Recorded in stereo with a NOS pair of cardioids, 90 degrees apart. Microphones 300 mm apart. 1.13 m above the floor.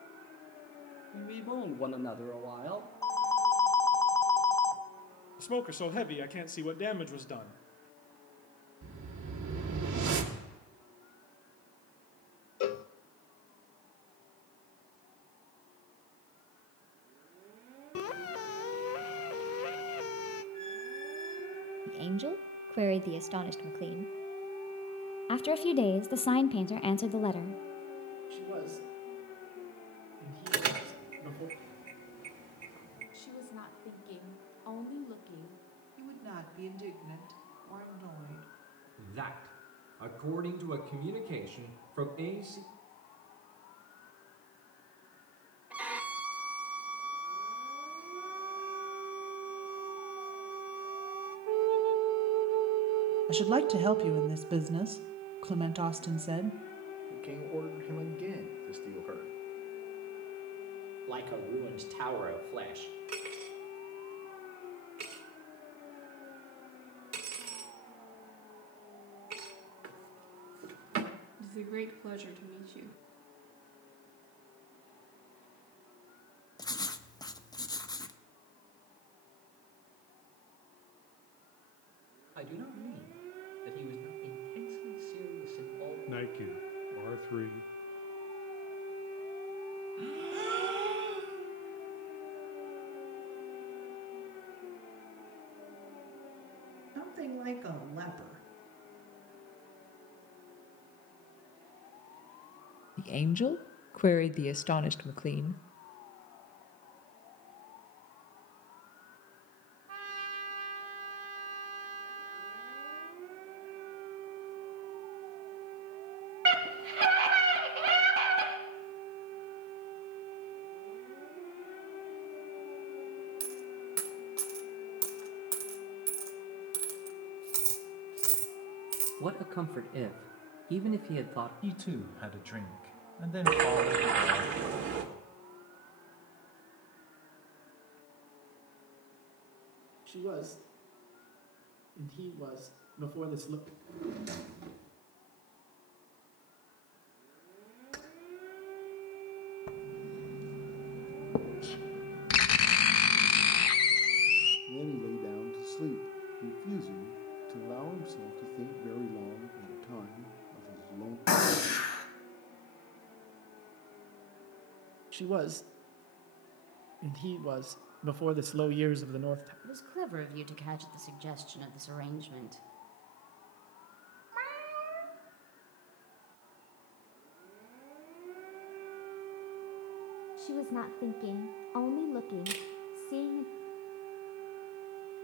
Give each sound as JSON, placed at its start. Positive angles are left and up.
{"t": 1.1, "sound": "a man speaking", "azimuth_deg": 65, "distance_m": 1.4}
{"t": 3.0, "sound": "a phone ringing", "azimuth_deg": 10, "distance_m": 0.7}
{"t": 5.4, "sound": "a man speaking", "azimuth_deg": 25, "distance_m": 1.0}
{"t": 8.8, "sound": "a whoosh", "azimuth_deg": -70, "distance_m": 2.5}
{"t": 12.6, "sound": "a cowbell", "azimuth_deg": 60, "distance_m": 0.5}
{"t": 17.9, "sound": "a squeak", "azimuth_deg": 50, "distance_m": 0.5}
{"t": 20.5, "sound": "a squeak", "azimuth_deg": -40, "distance_m": 2.0}
{"t": 21.9, "sound": "a woman speaking", "azimuth_deg": -20, "distance_m": 0.5}
{"t": 25.3, "sound": "a woman speaking", "azimuth_deg": 20, "distance_m": 0.6}
{"t": 28.3, "sound": "a man speaking", "azimuth_deg": -45, "distance_m": 2.0}
{"t": 30.5, "sound": "an alarm", "azimuth_deg": -55, "distance_m": 2.0}
{"t": 33.1, "sound": "a woman speaking", "azimuth_deg": 65, "distance_m": 1.4}
{"t": 36.0, "sound": "a woman speaking", "azimuth_deg": -60, "distance_m": 2.5}
{"t": 39.0, "sound": "a man speaking", "azimuth_deg": -50, "distance_m": 3.0}
{"t": 45.7, "sound": "a violin", "azimuth_deg": -5, "distance_m": 0.8}
{"t": 51.5, "sound": "a flute", "azimuth_deg": -70, "distance_m": 0.7}
{"t": 53.3, "sound": "a woman speaking", "azimuth_deg": -20, "distance_m": 0.9}
{"t": 57.1, "sound": "a man speaking", "azimuth_deg": -5, "distance_m": 1.0}
{"t": 61.1, "sound": "a man speaking", "azimuth_deg": -65, "distance_m": 2.5}
{"t": 63.1, "sound": "cutlery clinking", "azimuth_deg": -60, "distance_m": 2.5}
{"t": 69.8, "sound": "a drawer", "azimuth_deg": -50, "distance_m": 1.6}
{"t": 71.4, "sound": "a woman speaking", "azimuth_deg": -70, "distance_m": 2.5}
{"t": 76.6, "sound": "writing", "azimuth_deg": 15, "distance_m": 0.8}
{"t": 82.3, "sound": "a man speaking", "azimuth_deg": -50, "distance_m": 2.0}
{"t": 86.1, "sound": "a man speaking", "azimuth_deg": 70, "distance_m": 0.6}
{"t": 90.0, "sound": "a gasp", "azimuth_deg": -40, "distance_m": 1.5}
{"t": 97.0, "sound": "a woman speaking", "azimuth_deg": -50, "distance_m": 3.0}
{"t": 103.0, "sound": "a woman speaking", "azimuth_deg": 25, "distance_m": 0.5}
{"t": 109.9, "sound": "a trumpet", "azimuth_deg": -55, "distance_m": 1.6}
{"t": 116.5, "sound": "a scream", "azimuth_deg": -45, "distance_m": 2.5}
{"t": 123.4, "sound": "a dropped coin", "azimuth_deg": -65, "distance_m": 1.3}
{"t": 129.2, "sound": "a man speaking", "azimuth_deg": -50, "distance_m": 0.8}
{"t": 131.6, "sound": "a man speaking", "azimuth_deg": -5, "distance_m": 1.3}
{"t": 133.4, "sound": "a splash", "azimuth_deg": -65, "distance_m": 2.5}
{"t": 140.1, "sound": "a man speaking", "azimuth_deg": -50, "distance_m": 2.5}
{"t": 143.7, "sound": "a drawer", "azimuth_deg": -35, "distance_m": 1.3}
{"t": 147.9, "sound": "keys jangling", "azimuth_deg": -55, "distance_m": 2.5}
{"t": 149.7, "sound": "writing", "azimuth_deg": 55, "distance_m": 0.8}
{"t": 154.7, "sound": "a man speaking", "azimuth_deg": 10, "distance_m": 0.8}
{"t": 161.3, "sound": "a gunshot", "azimuth_deg": 65, "distance_m": 1.8}
{"t": 165.1, "sound": "a man speaking", "azimuth_deg": -55, "distance_m": 0.6}
{"t": 169.6, "sound": "a woman speaking", "azimuth_deg": -70, "distance_m": 1.0}
{"t": 174.3, "sound": "a cat meowing", "azimuth_deg": -60, "distance_m": 2.5}
{"t": 180.4, "sound": "a woman speaking", "azimuth_deg": 65, "distance_m": 0.6}
{"t": 182.5, "sound": "a camera shutter", "azimuth_deg": -55, "distance_m": 2.0}